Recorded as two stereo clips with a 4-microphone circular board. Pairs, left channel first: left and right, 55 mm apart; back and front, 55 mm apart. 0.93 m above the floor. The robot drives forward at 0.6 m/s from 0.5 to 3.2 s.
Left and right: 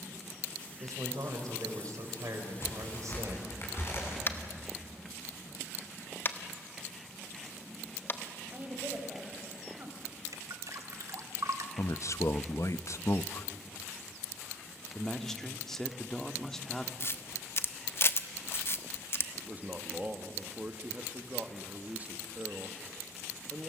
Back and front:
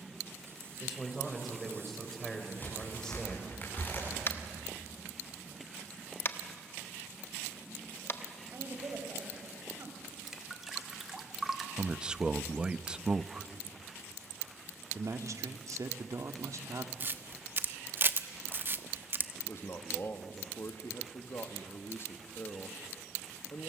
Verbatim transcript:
It went on until they were so tired they hardly said. From it swelled white smoke. The magistrate said the dog must have it. It was not long before she had forgotten her recent peril and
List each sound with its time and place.
0.8 s a man speaking: 85° right, 5 m; by 3.5 s 100° right, 5 m
2.6 s a crack: 125° left, 9 m; by 4.2 s 130° left, 9.5 m
4.3 s tapping: 135° left, 1.3 m
8.5 s a woman speaking: 35° right, 4.5 m
10.3 s dripping: 85° right, 1.9 m
11.8 s a man speaking: 75° left, 0.7 m
14.9 s a man speaking: 5° left, 1.7 m
17.0 s a camera shutter: 50° left, 1.2 m
19.4 s a man speaking: 145° right, 1.8 m